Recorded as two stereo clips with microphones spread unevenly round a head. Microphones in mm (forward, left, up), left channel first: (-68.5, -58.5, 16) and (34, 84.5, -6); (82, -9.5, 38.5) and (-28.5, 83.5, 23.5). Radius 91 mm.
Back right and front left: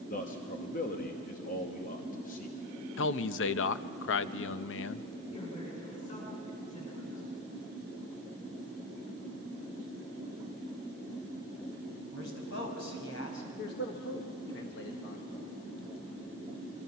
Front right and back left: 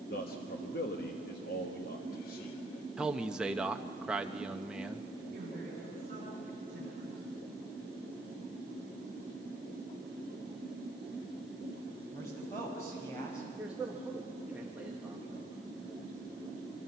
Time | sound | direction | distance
0.1 | a man speaking | 75° right | 1.2 m
3.0 | a man speaking | 135° right | 0.8 m
5.3 | a woman speaking | 170° right | 8.5 m
12.1 | a man speaking | 115° right | 5 m
13.6 | a man speaking | 140° right | 1.5 m